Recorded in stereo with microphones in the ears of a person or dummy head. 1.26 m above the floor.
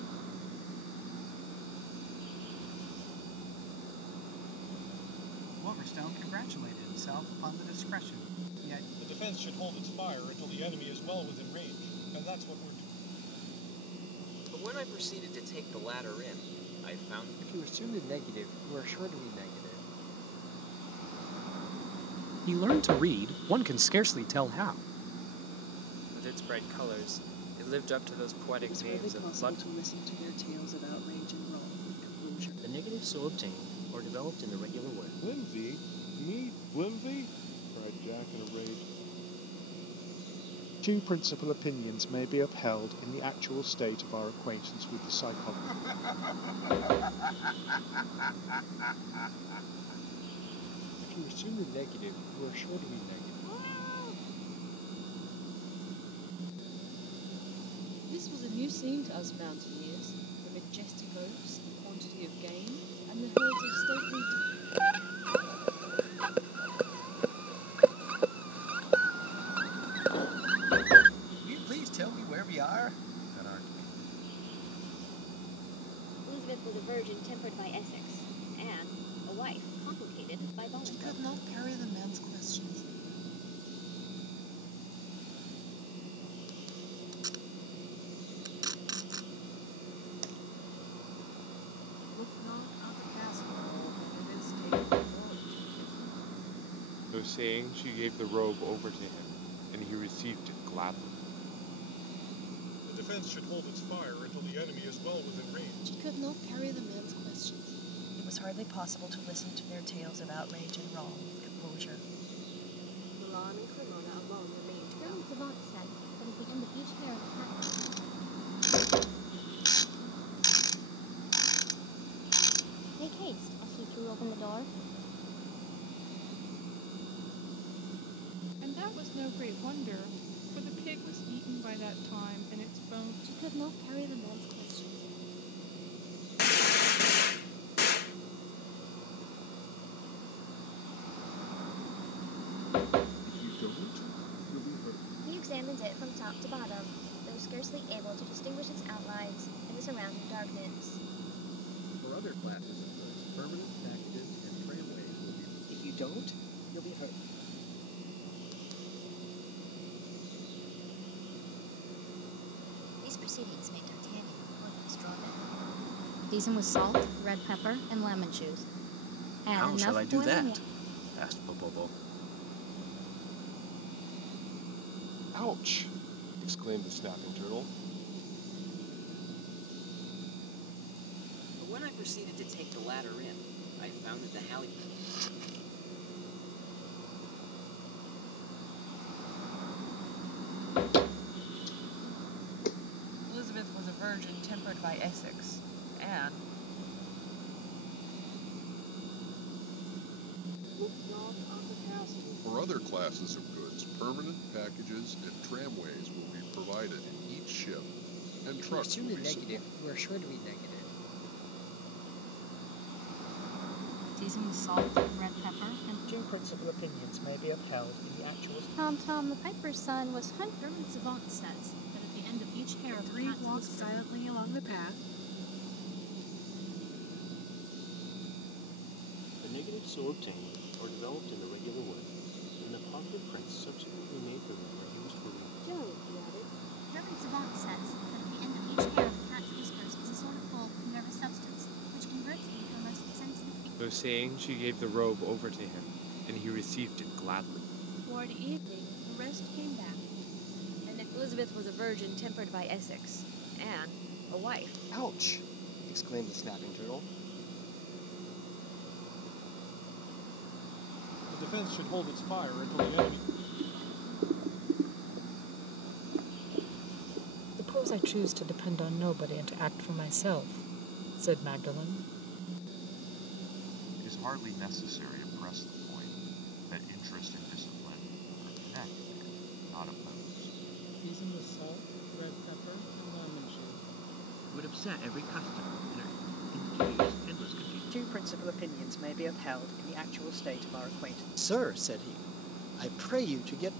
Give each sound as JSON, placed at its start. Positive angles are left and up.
{"t": 5.6, "sound": "a man speaking", "side_deg": -70}
{"t": 9.0, "sound": "a man speaking", "side_deg": 40}
{"t": 14.5, "sound": "a man speaking", "side_deg": 0}
{"t": 17.4, "sound": "a man speaking", "side_deg": -10}
{"t": 22.5, "sound": "a man speaking", "side_deg": -20}
{"t": 26.1, "sound": "a man speaking", "side_deg": -80}
{"t": 28.6, "sound": "a woman speaking", "side_deg": 60}
{"t": 32.6, "sound": "a man speaking", "side_deg": -20}
{"t": 35.2, "sound": "a man speaking", "side_deg": 40}
{"t": 40.8, "sound": "a man speaking", "side_deg": 25}
{"t": 45.6, "sound": "laughter", "side_deg": 25}
{"t": 51.0, "sound": "a man speaking", "side_deg": 40}
{"t": 53.4, "sound": "a cat meowing", "side_deg": 30}
{"t": 58.1, "sound": "a woman speaking", "side_deg": -40}
{"t": 63.4, "sound": "a scream", "side_deg": -5}
{"t": 70.1, "sound": "a pop", "side_deg": 30}
{"t": 71.4, "sound": "a man speaking", "side_deg": -65}
{"t": 76.3, "sound": "a woman speaking", "side_deg": 45}
{"t": 80.8, "sound": "a woman speaking", "side_deg": -85}
{"t": 87.1, "sound": "tape being pulled", "side_deg": -20}
{"t": 90.2, "sound": "tapping", "side_deg": -75}
{"t": 92.2, "sound": "a woman speaking", "side_deg": 60}
{"t": 97.1, "sound": "a man speaking", "side_deg": -25}
{"t": 102.9, "sound": "a man speaking", "side_deg": 70}
{"t": 105.8, "sound": "a woman speaking", "side_deg": -40}
{"t": 108.2, "sound": "a woman speaking", "side_deg": 5}
{"t": 113.2, "sound": "a woman speaking", "side_deg": -70}
{"t": 115.0, "sound": "a woman speaking", "side_deg": 20}
{"t": 117.6, "sound": "a rattle", "side_deg": 25}
{"t": 123.0, "sound": "a woman speaking", "side_deg": 25}
{"t": 128.6, "sound": "a woman speaking", "side_deg": -45}
{"t": 133.2, "sound": "a woman speaking", "side_deg": -25}
{"t": 136.4, "sound": "a gunshot", "side_deg": 60}
{"t": 143.2, "sound": "a man speaking", "side_deg": 85}
{"t": 145.3, "sound": "a woman speaking", "side_deg": -20}
{"t": 152.0, "sound": "a man speaking", "side_deg": 65}
{"t": 155.7, "sound": "a man speaking", "side_deg": 40}
{"t": 163.0, "sound": "a woman speaking", "side_deg": -80}
{"t": 166.3, "sound": "a woman speaking", "side_deg": -70}
{"t": 169.6, "sound": "a man speaking", "side_deg": -85}
{"t": 175.3, "sound": "a man speaking", "side_deg": -25}
{"t": 181.6, "sound": "a man speaking", "side_deg": -55}
{"t": 184.8, "sound": "a zipper", "side_deg": -55}
{"t": 190.9, "sound": "footsteps", "side_deg": 60}
{"t": 193.3, "sound": "a woman speaking", "side_deg": -55}
{"t": 200.8, "sound": "a woman speaking", "side_deg": -65}
{"t": 202.4, "sound": "a man speaking", "side_deg": -65}
{"t": 208.6, "sound": "a man speaking", "side_deg": 60}
{"t": 214.2, "sound": "a woman speaking", "side_deg": -40}
{"t": 216.1, "sound": "a man speaking", "side_deg": 35}
{"t": 218.8, "sound": "a woman speaking", "side_deg": -10}
{"t": 220.6, "sound": "a woman speaking", "side_deg": -60}
{"t": 222.9, "sound": "a woman speaking", "side_deg": 85}
{"t": 229.4, "sound": "a man speaking", "side_deg": 40}
{"t": 235.6, "sound": "a woman speaking", "side_deg": 20}
{"t": 236.9, "sound": "a woman speaking", "side_deg": -55}
{"t": 243.8, "sound": "a man speaking", "side_deg": -35}
{"t": 248.1, "sound": "a woman speaking", "side_deg": -55}
{"t": 251.1, "sound": "a woman speaking", "side_deg": -55}
{"t": 254.9, "sound": "a man speaking", "side_deg": 20}
{"t": 261.3, "sound": "a man speaking", "side_deg": 25}
{"t": 263.3, "sound": "boiling", "side_deg": -75}
{"t": 267.6, "sound": "a woman speaking", "side_deg": -35}
{"t": 274.0, "sound": "a man speaking", "side_deg": -20}
{"t": 281.0, "sound": "a woman speaking", "side_deg": 40}
{"t": 284.5, "sound": "a man speaking", "side_deg": -5}
{"t": 287.9, "sound": "a man speaking", "side_deg": 0}
{"t": 291.4, "sound": "a man speaking", "side_deg": 0}